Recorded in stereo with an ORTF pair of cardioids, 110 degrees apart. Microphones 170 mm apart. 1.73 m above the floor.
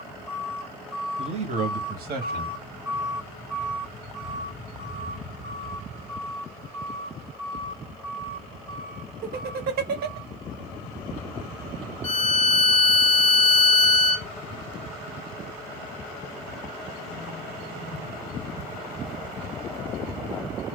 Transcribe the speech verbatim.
The leader of the procession.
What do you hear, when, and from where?
1.2 s a man speaking: 35° right, 1.2 m; by 2.5 s 75° right, 1.6 m
9.2 s laughter: 70° right, 1.4 m
12.0 s a violin: 40° left, 0.7 m